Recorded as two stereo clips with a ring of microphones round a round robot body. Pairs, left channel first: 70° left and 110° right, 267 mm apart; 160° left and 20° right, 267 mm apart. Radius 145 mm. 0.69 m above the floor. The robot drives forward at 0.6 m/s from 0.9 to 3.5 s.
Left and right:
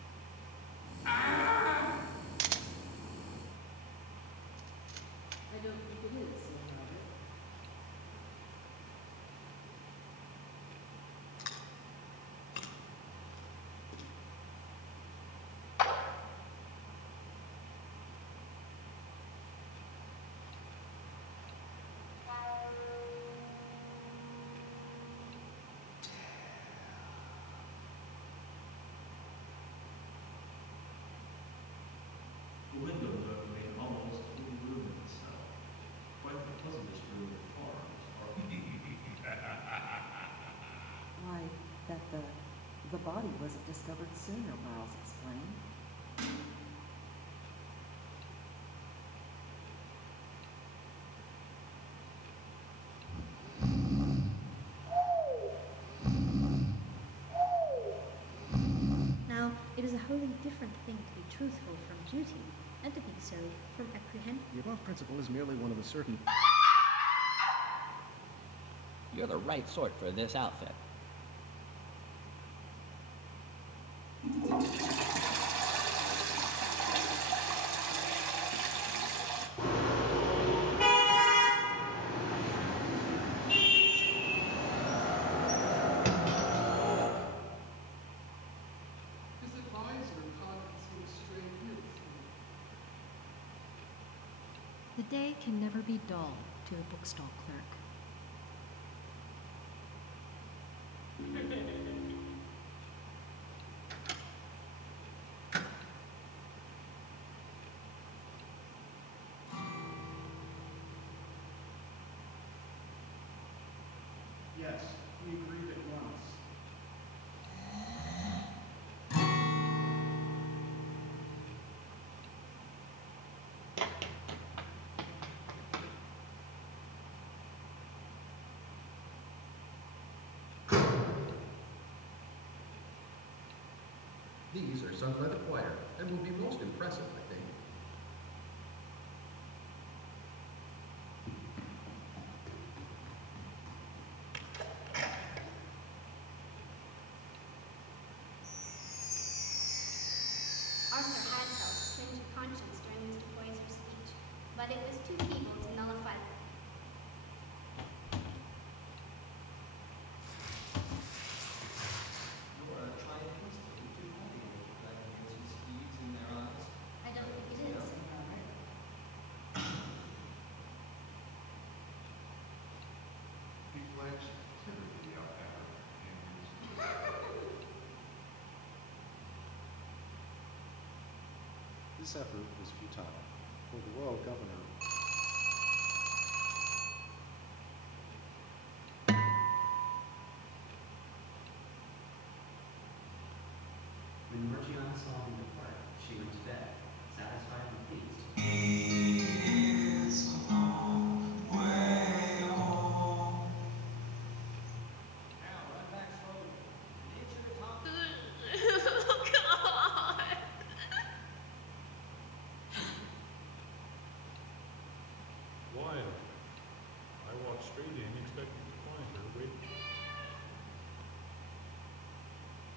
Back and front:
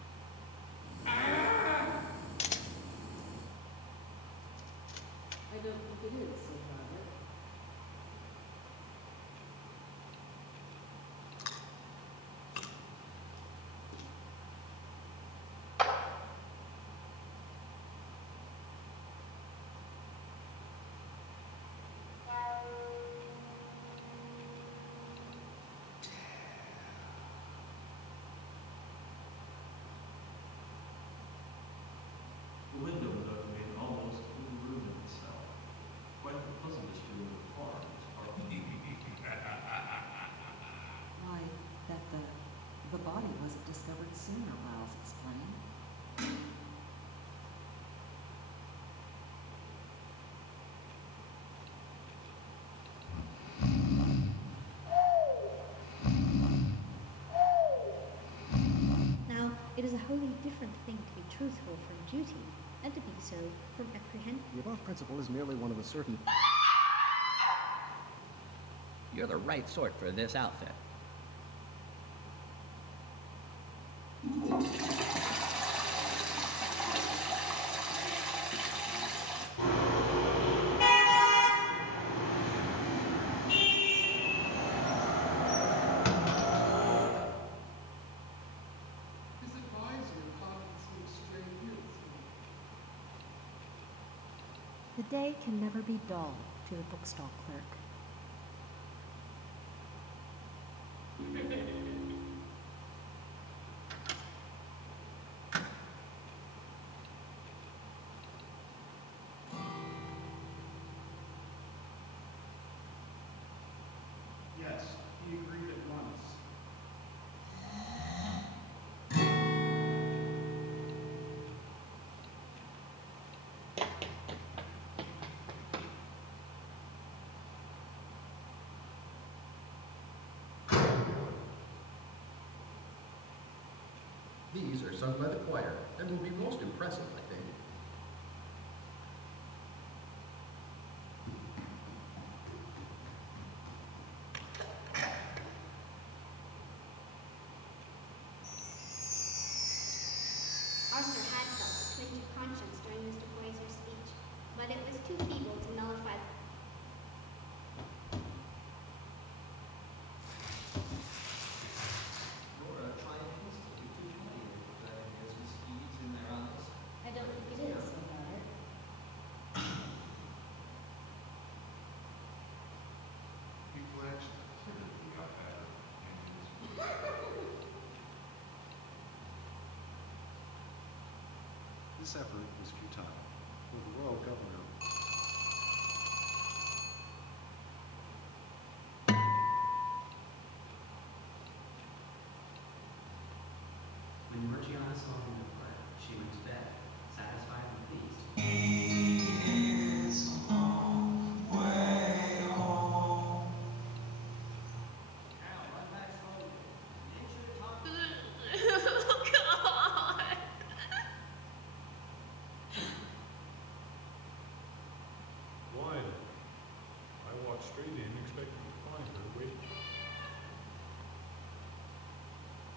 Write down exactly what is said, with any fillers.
I don't think it is, said Roger. The window dug in almost to the room itself. Quite the pleasantest room in the farm's apartment. Why, that the, the body wasn't discovered sooner, Miles explained. Now, it is a wholly different thing to be truthful from duty, and to be so from apprehension. The above principle is merely one of the certain... You're the right sort for this outfit. His advisor caught him some stray hints. The day can never be dull to the bookstall clerk. Yes, he agreed at once. These are sung by the choir and will be most impressive, I think. Arthur had felt a twinge of conscience during Mister Poyser's speech, but it was too feeble to nullify. Nora tried hastily to hide it, but I guess he speeds in their eyes. I don't think it is, said Roderick. He glanced timidly up at her, and his... This effort was futile, for the royal governor... When Morgiana saw him depart, she went to bed, satisfied and pleased. He is a long way home. Now, run back slowly. I made sure to talk to you. Oh, God! Why, Elvin? I walked straight in expecting to find her waiting.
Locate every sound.
1.1 s a shout: 90° left, 3 m; by 2.0 s 100° left, 3 m
2.4 s a camera shutter: 135° right, 0.7 m; by 5.4 s 155° right, 1.2 m
5.5 s a woman speaking: 105° left, 2 m
11.4 s chewing: 120° left, 1.2 m
15.8 s a clap: 70° left, 3 m
22.3 s a flute: 85° left, 2.5 m
26.0 s whispering: 105° left, 4.5 m
32.7 s a man speaking: 130° left, 6.5 m
38.4 s laughter: 160° left, 3.5 m
41.2 s a woman speaking: 30° right, 1.1 m
46.2 s a snare drum: 75° right, 3 m
53.1 s snoring: 170° left, 0.7 m
59.3 s a woman speaking: 75° right, 1.1 m
64.5 s a man speaking: 95° right, 0.6 m
66.3 s a scream: 90° left, 4.5 m
69.1 s a man speaking: 55° right, 0.6 m
74.2 s a toilet flushing: 110° right, 1.6 m
79.6 s a car horn: 155° left, 7.5 m
86.0 s a clunk: 175° right, 2 m
89.4 s a woman speaking: 150° right, 5.5 m
95.0 s a woman speaking: 55° left, 0.7 m
101.2 s laughter: 25° left, 1.6 m
103.9 s a microwave: 60° right, 1.2 m
109.5 s a guitar: 90° left, 4.5 m
114.5 s a man speaking: 165° right, 8 m
117.4 s snoring: 150° left, 4 m
119.1 s a guitar: 100° left, 2.5 m
123.8 s running footsteps: 85° right, 0.9 m; by 125.9 s 95° right, 1.8 m
130.7 s a door slam: 165° left, 7 m
134.5 s a man speaking: 65° right, 3.5 m
141.3 s running footsteps: 150° left, 6.5 m; by 144.2 s 170° left, 8.5 m
144.3 s a sneeze: 70° right, 3 m
148.4 s a chime: 145° left, 10 m
150.9 s a woman speaking: 85° right, 3 m
155.2 s a cupboard door: 80° left, 0.5 m
160.2 s a crack: 145° left, 9 m
162.6 s a man speaking: 130° left, 6.5 m
167.0 s a woman speaking: 90° left, 4 m
169.5 s an explosion: 165° right, 9 m
173.7 s a man speaking: 160° left, 7 m
176.6 s laughter: 85° left, 5 m
182.0 s a man speaking: 140° left, 1.5 m
184.8 s a phone ringing: 135° right, 1.3 m
189.1 s a guitar: 160° right, 0.8 m
194.3 s a man speaking: 170° right, 10 m
198.4 s a guitar: 95° right, 2.5 m
205.4 s a man speaking: 155° left, 6.5 m
207.8 s crying: 20° left, 1.1 m
212.7 s a gasp: 90° left, 2.5 m
215.7 s a man speaking: 70° right, 2.5 m
219.6 s a cat meowing: 170° right, 8 m